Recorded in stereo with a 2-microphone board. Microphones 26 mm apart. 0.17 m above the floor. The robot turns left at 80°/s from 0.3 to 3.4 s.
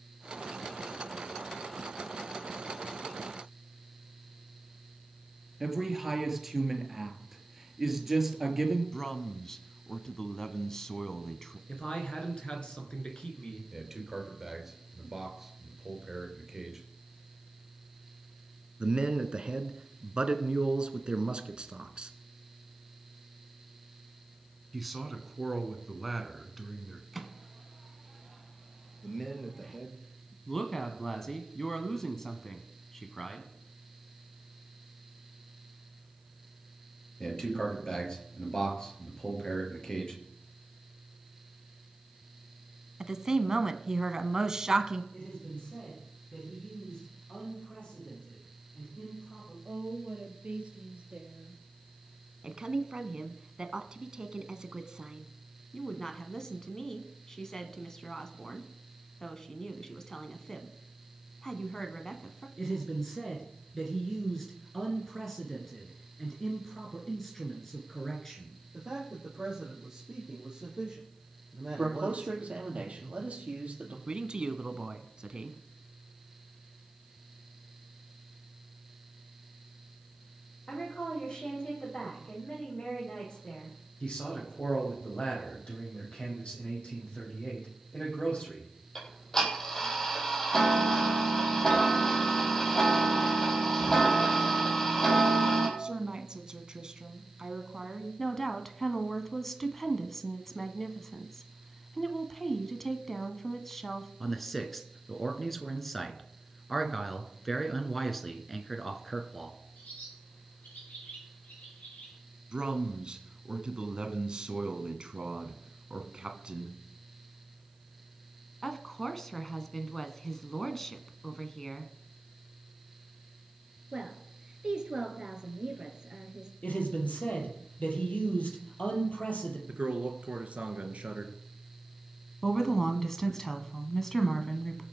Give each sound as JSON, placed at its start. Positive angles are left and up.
{"t": 5.6, "sound": "a man speaking", "side_deg": -10, "distance_m": 3.0}
{"t": 8.9, "sound": "a man speaking", "side_deg": 15, "distance_m": 1.0}
{"t": 11.7, "sound": "a man speaking", "side_deg": 40, "distance_m": 3.0}
{"t": 13.7, "sound": "a man speaking", "side_deg": -10, "distance_m": 3.5}
{"t": 18.8, "sound": "a man speaking", "side_deg": -40, "distance_m": 1.6}
{"t": 24.7, "sound": "a man speaking", "side_deg": 0, "distance_m": 1.9}
{"t": 27.1, "sound": "a microwave", "side_deg": 0, "distance_m": 1.6}
{"t": 29.0, "sound": "a man speaking", "side_deg": 10, "distance_m": 3.5}
{"t": 30.5, "sound": "a woman speaking", "side_deg": 15, "distance_m": 1.3}
{"t": 37.2, "sound": "a man speaking", "side_deg": 30, "distance_m": 4.0}
{"t": 43.0, "sound": "a woman speaking", "side_deg": -25, "distance_m": 1.1}
{"t": 45.1, "sound": "a man speaking", "side_deg": 45, "distance_m": 8.0}
{"t": 49.6, "sound": "a woman speaking", "side_deg": -55, "distance_m": 3.5}
{"t": 52.4, "sound": "a woman speaking", "side_deg": -30, "distance_m": 1.2}
{"t": 55.7, "sound": "a woman speaking", "side_deg": 20, "distance_m": 1.5}
{"t": 62.6, "sound": "a man speaking", "side_deg": 10, "distance_m": 2.5}
{"t": 68.7, "sound": "a man speaking", "side_deg": -20, "distance_m": 4.5}
{"t": 71.8, "sound": "a man speaking", "side_deg": -50, "distance_m": 4.5}
{"t": 74.1, "sound": "a man speaking", "side_deg": -35, "distance_m": 1.2}
{"t": 80.7, "sound": "a woman speaking", "side_deg": 40, "distance_m": 8.5}
{"t": 84.0, "sound": "a man speaking", "side_deg": 45, "distance_m": 7.0}
{"t": 89.0, "sound": "ticking", "side_deg": 15, "distance_m": 4.5}
{"t": 95.8, "sound": "a woman speaking", "side_deg": -30, "distance_m": 1.7}
{"t": 98.2, "sound": "a woman speaking", "side_deg": 10, "distance_m": 1.2}
{"t": 104.2, "sound": "a man speaking", "side_deg": 10, "distance_m": 1.9}
{"t": 109.8, "sound": "a bird", "side_deg": 85, "distance_m": 6.0}
{"t": 112.5, "sound": "a man speaking", "side_deg": -35, "distance_m": 1.6}
{"t": 118.6, "sound": "a woman speaking", "side_deg": 10, "distance_m": 1.3}
{"t": 123.9, "sound": "a woman speaking", "side_deg": -30, "distance_m": 3.5}
{"t": 126.6, "sound": "a man speaking", "side_deg": 65, "distance_m": 4.0}
{"t": 129.7, "sound": "a man speaking", "side_deg": -55, "distance_m": 2.5}
{"t": 132.4, "sound": "a woman speaking", "side_deg": 15, "distance_m": 1.5}